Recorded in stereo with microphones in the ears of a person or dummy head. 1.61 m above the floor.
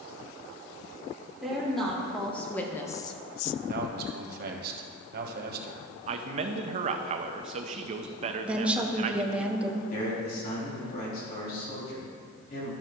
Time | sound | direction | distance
1.4 | a woman speaking | centre (ahead or behind) | 3.5 m
3.7 | a man speaking | 55° right (ahead or behind) | 1.4 m
6.1 | a man speaking | 40° right (ahead or behind) | 0.8 m
8.4 | a woman speaking | 10° right (ahead or behind) | 1.1 m
9.9 | a man speaking | 50° left (ahead or behind) | 4 m